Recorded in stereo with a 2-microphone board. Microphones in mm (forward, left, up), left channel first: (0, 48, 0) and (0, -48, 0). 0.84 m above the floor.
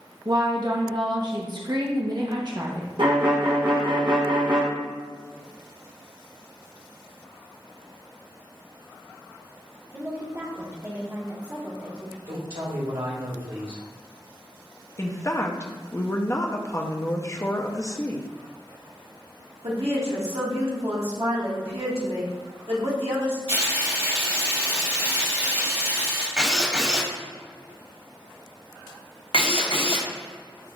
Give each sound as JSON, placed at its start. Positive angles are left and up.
{"t": 0.2, "sound": "a woman speaking", "side_deg": -50, "distance_m": 0.7}
{"t": 3.0, "sound": "a violin", "side_deg": -55, "distance_m": 0.8}
{"t": 9.9, "sound": "a woman speaking", "side_deg": -45, "distance_m": 1.3}
{"t": 12.3, "sound": "a woman speaking", "side_deg": -65, "distance_m": 1.8}
{"t": 15.0, "sound": "a woman speaking", "side_deg": 30, "distance_m": 0.6}
{"t": 19.6, "sound": "a woman speaking", "side_deg": -70, "distance_m": 1.7}
{"t": 23.5, "sound": "frying", "side_deg": -80, "distance_m": 1.6}
{"t": 26.4, "sound": "a drill", "side_deg": -10, "distance_m": 1.0}
{"t": 29.3, "sound": "a drill", "side_deg": 65, "distance_m": 0.6}